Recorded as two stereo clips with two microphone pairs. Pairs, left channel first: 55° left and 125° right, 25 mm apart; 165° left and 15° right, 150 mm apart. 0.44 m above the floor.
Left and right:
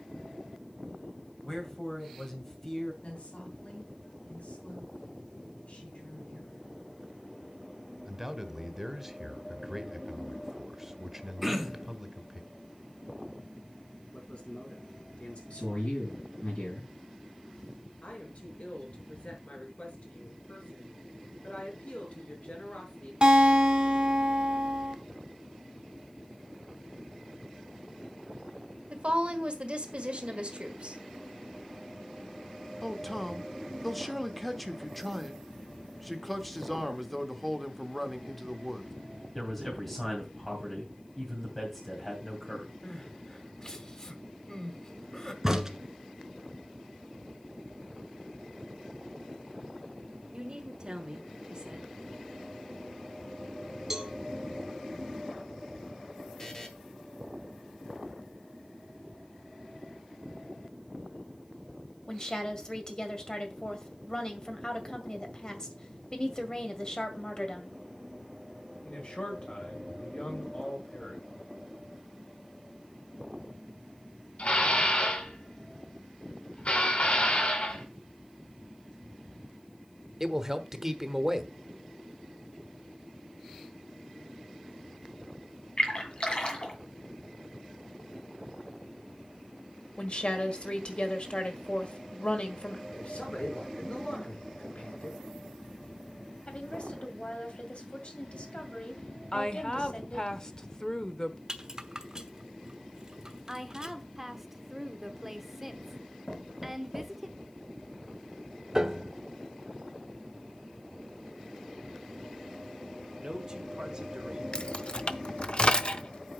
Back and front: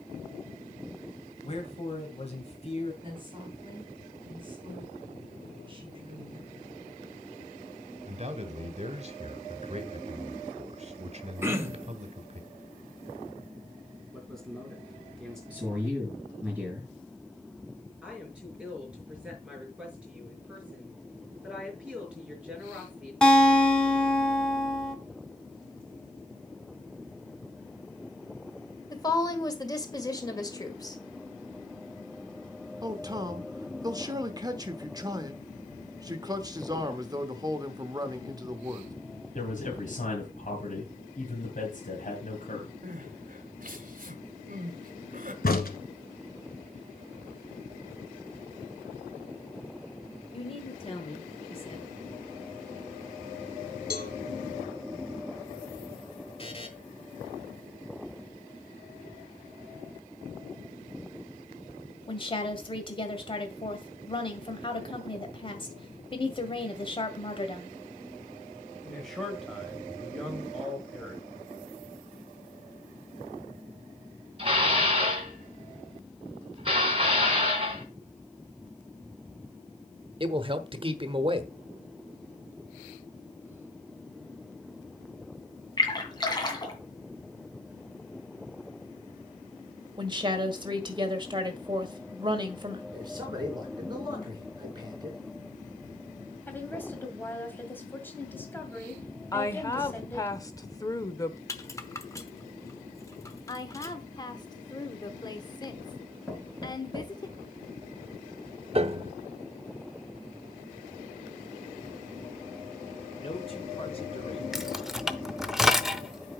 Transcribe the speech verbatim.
Wherefore it was in fear. Then softly and slowly she drew near. Undoubtedly, there is here a great economic force which enlightened public opinion. What was the motive? So are you, my dear. I am too ill to present my request to you in person, but I appeal to your generosity. The following was the disposition of his troops. Oh, Tom, they'll surely catch you if you try it. She clutched his arm as though to hold him from running into the wood. There was every sign of poverty. Even the bedstead had no curtain. You needn't tell me, he said. When shadows three together started forth, running from out a company that passed, beneath the reign of the sharp martyrdom. In a short time, the young all perished. It will help to keep him away. When shadows three together started forth, running from... There's somebody like in the laundry, I panted. Having rested a while after this fortunate discovery, I, I have descended. passed through the... I have passed through the place since, and visited... No two parts of the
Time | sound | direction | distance
1.4 | a man speaking | 120° left | 2.5 m
3.0 | a woman speaking | 35° left | 4 m
8.1 | a man speaking | 45° right | 1.3 m
11.4 | throat clearing | 35° right | 1.4 m
14.1 | a man speaking | 75° left | 5 m
15.5 | a man speaking | 65° left | 5.5 m
18.0 | a woman speaking | 65° left | 5 m
23.2 | a guitar | 115° right | 1.8 m
28.9 | a woman speaking | 140° right | 1.7 m
32.8 | a man speaking | 25° right | 1.1 m
39.4 | a man speaking | 140° left | 2.5 m
42.8 | crying | straight ahead | 1.2 m
45.4 | a crack | 165° left | 1.4 m
50.3 | a woman speaking | 165° right | 1.3 m
53.9 | a cowbell | 165° left | 1.5 m
56.4 | a buzzer | 120° left | 1.4 m
62.1 | a woman speaking | 110° left | 2 m
68.8 | a man speaking | 75° left | 2.5 m
74.4 | dishes clattering | 35° left | 3 m
80.2 | a man speaking | 55° right | 1.1 m
85.8 | a splash | 100° left | 2.0 m
90.0 | a woman speaking | 35° left | 1.8 m
92.9 | a man speaking | 45° left | 4.5 m
96.5 | a woman speaking | 85° left | 2 m
99.3 | a woman speaking | 105° left | 1.0 m
101.5 | a rattle | 150° right | 1.1 m
103.5 | a woman speaking | 165° left | 0.9 m
106.3 | knocking | 75° left | 5.5 m
108.8 | a piano | 55° right | 0.6 m
113.2 | a man speaking | 170° right | 1.9 m
114.5 | keys jangling | 65° left | 0.7 m